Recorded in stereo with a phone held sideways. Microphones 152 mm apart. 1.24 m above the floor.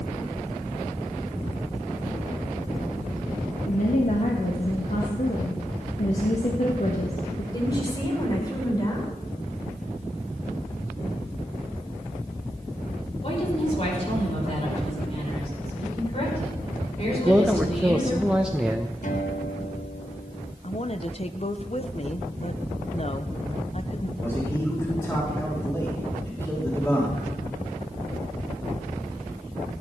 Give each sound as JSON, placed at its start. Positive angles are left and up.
{"t": 3.7, "sound": "a woman speaking", "side_deg": 55, "distance_m": 1.6}
{"t": 7.5, "sound": "a woman speaking", "side_deg": 25, "distance_m": 4.5}
{"t": 13.2, "sound": "a woman speaking", "side_deg": 40, "distance_m": 5.5}
{"t": 17.1, "sound": "a man speaking", "side_deg": -5, "distance_m": 0.8}
{"t": 19.0, "sound": "a guitar", "side_deg": 55, "distance_m": 1.3}
{"t": 20.6, "sound": "a woman speaking", "side_deg": 40, "distance_m": 0.8}
{"t": 24.2, "sound": "a man speaking", "side_deg": 15, "distance_m": 3.0}